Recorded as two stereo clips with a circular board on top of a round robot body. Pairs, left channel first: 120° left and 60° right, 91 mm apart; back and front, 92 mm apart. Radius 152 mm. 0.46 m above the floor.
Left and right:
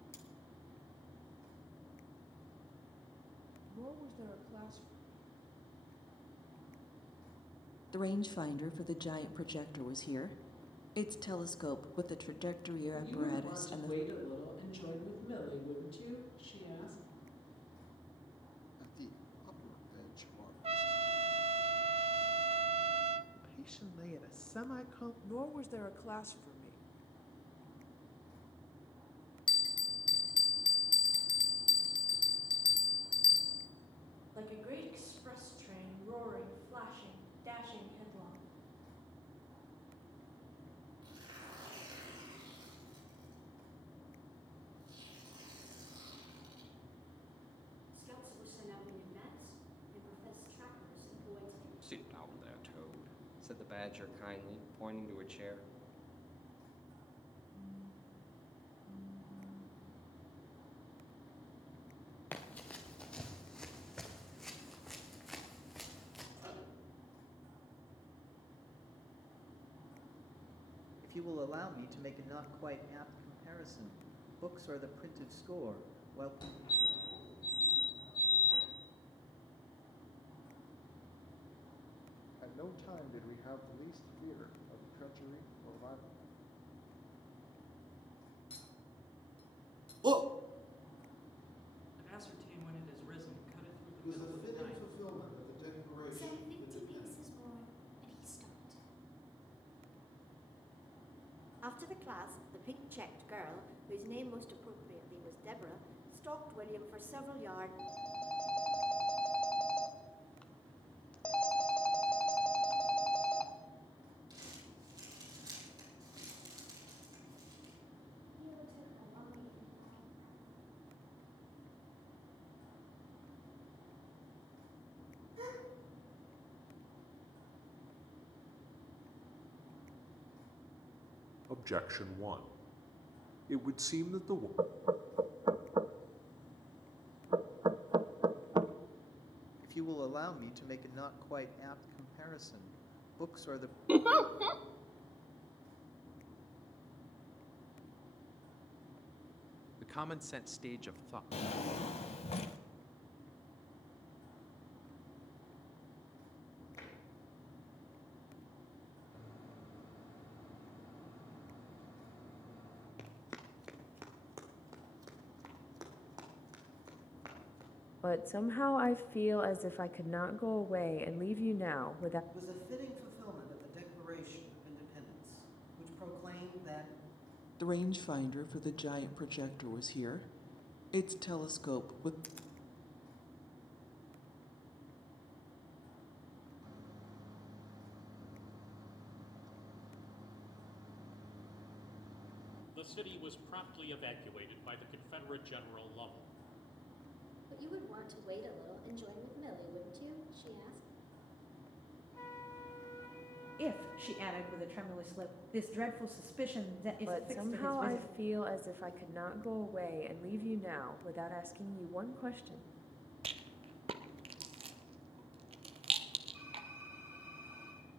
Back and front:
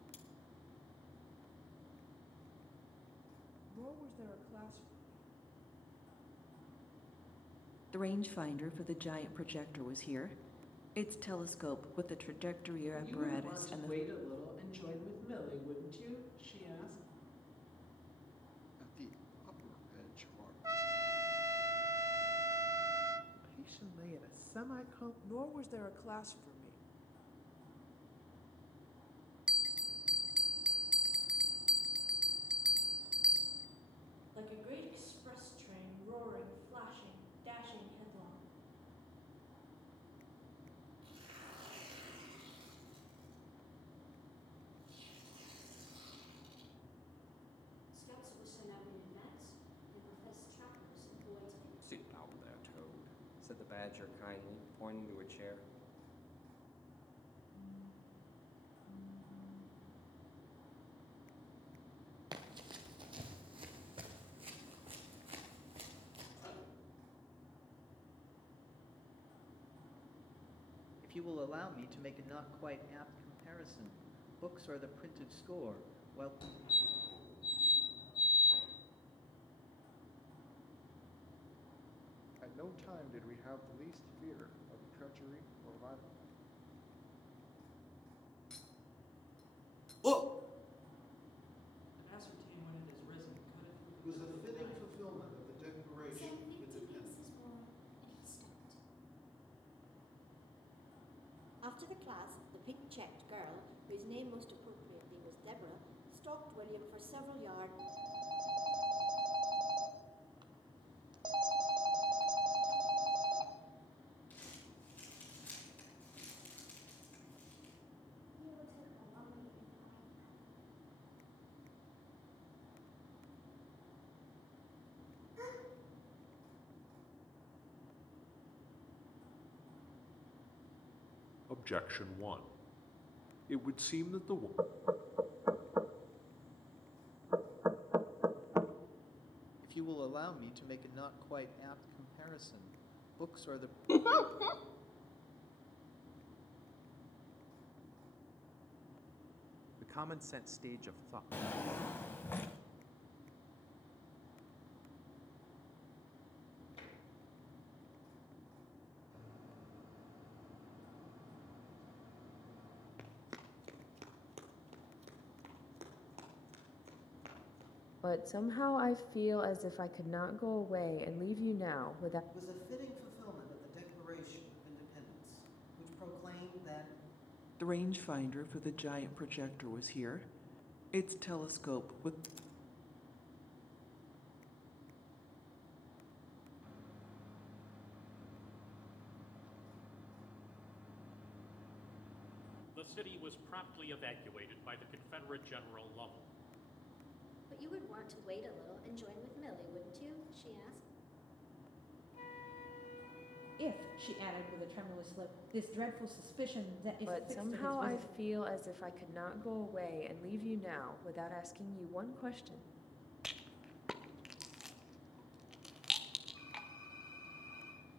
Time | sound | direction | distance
0.1 | cutlery clinking | 175° right | 1.9 m
3.7 | a woman speaking | 55° right | 1.5 m
7.9 | a woman speaking | 110° left | 1.1 m
12.9 | a woman speaking | 100° left | 5.5 m
18.8 | a man speaking | 110° left | 1.7 m
20.6 | a trumpet | 60° right | 0.6 m
23.4 | a woman speaking | 50° left | 1.1 m
25.2 | a woman speaking | 155° left | 1.0 m
29.5 | a bell | 85° left | 0.7 m
34.4 | a woman speaking | 5° right | 3 m
41.0 | tearing paper | 20° right | 8.5 m
47.9 | a woman speaking | 130° right | 9 m
51.8 | a man speaking | 135° right | 1.6 m
57.5 | a phone buzzing | 145° right | 1.5 m
62.3 | running footsteps | 50° left | 1.0 m
66.4 | a microwave | 120° right | 4.5 m
71.0 | a man speaking | 70° right | 1.3 m
76.4 | a fire alarm | 155° left | 6.5 m
82.4 | a man speaking | 85° left | 1.1 m
88.5 | a clink | 95° left | 3 m
90.0 | a shout | 90° right | 1.2 m
92.0 | a man speaking | 150° right | 6 m
94.0 | a man speaking | 80° left | 9 m
96.1 | a woman speaking | 145° right | 6.5 m
101.6 | a woman speaking | 10° left | 2 m
107.8 | a phone ringing | 40° left | 1.2 m
114.3 | crumpling | 105° right | 7.5 m
118.4 | a woman speaking | 55° right | 5 m
125.4 | a gasp | 60° right | 8.5 m
131.5 | a man speaking | 105° right | 1.0 m
134.6 | knocking | 50° right | 0.6 m
139.6 | a man speaking | 160° left | 0.9 m
143.9 | a giggle | 125° right | 0.9 m
149.8 | a man speaking | 30° left | 0.7 m
151.3 | a drawer | 110° left | 0.8 m
156.8 | tapping | 175° left | 5 m
159.1 | a microwave | 60° left | 9.5 m
163.0 | running footsteps | 110° left | 0.5 m
168.0 | a woman speaking | 175° left | 0.8 m
172.3 | a man speaking | 120° right | 4.5 m
177.6 | a woman speaking | 115° left | 1.0 m
182.2 | a finger snap | 170° right | 1.9 m
186.6 | a microwave | 65° right | 1.2 m
192.7 | a man speaking | 110° left | 1.7 m
197.5 | a woman speaking | 90° right | 2.5 m
202.1 | a flute | 175° right | 1.3 m
203.6 | a woman speaking | 5° left | 1.4 m
207.1 | a woman speaking | 80° right | 1.4 m
213.2 | a rattle | 85° right | 0.6 m
216.3 | typing on a keyboard | 125° right | 8 m